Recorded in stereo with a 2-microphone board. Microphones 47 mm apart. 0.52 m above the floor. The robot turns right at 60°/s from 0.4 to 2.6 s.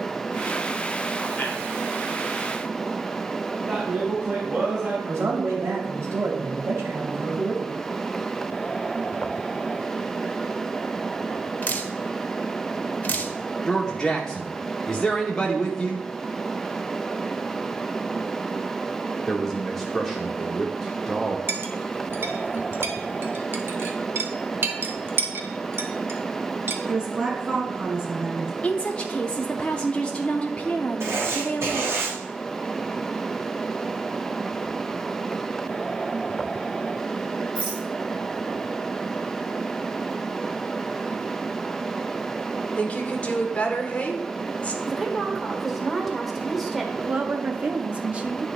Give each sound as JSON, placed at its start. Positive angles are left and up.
{"t": 1.4, "sound": "a man speaking", "side_deg": 45, "distance_m": 1.8}
{"t": 3.7, "sound": "a man speaking", "side_deg": -25, "distance_m": 3.0}
{"t": 5.0, "sound": "a man speaking", "side_deg": -65, "distance_m": 2.0}
{"t": 11.6, "sound": "dripping", "side_deg": 35, "distance_m": 0.8}
{"t": 13.7, "sound": "a man speaking", "side_deg": 15, "distance_m": 0.8}
{"t": 19.3, "sound": "a man speaking", "side_deg": 5, "distance_m": 0.9}
{"t": 21.5, "sound": "a clink", "side_deg": -50, "distance_m": 0.9}
{"t": 26.9, "sound": "a woman speaking", "side_deg": -20, "distance_m": 4.5}
{"t": 28.6, "sound": "a woman speaking", "side_deg": 25, "distance_m": 0.7}
{"t": 31.0, "sound": "writing", "side_deg": -65, "distance_m": 3.0}
{"t": 37.5, "sound": "a rattle", "side_deg": -30, "distance_m": 3.0}
{"t": 42.8, "sound": "a woman speaking", "side_deg": 30, "distance_m": 1.2}
{"t": 44.9, "sound": "a woman speaking", "side_deg": 0, "distance_m": 1.6}
{"t": 47.0, "sound": "a woman speaking", "side_deg": -25, "distance_m": 0.8}